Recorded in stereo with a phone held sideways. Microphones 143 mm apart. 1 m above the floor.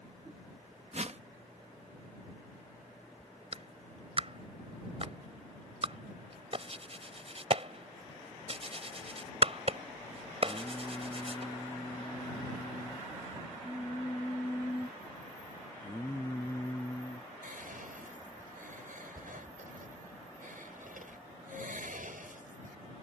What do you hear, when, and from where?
0.9 s a whoosh: 50° right (ahead or behind)
3.5 s a clap: 45° right (ahead or behind)
10.4 s singing: 15° left (ahead or behind)
17.4 s whispering: 85° right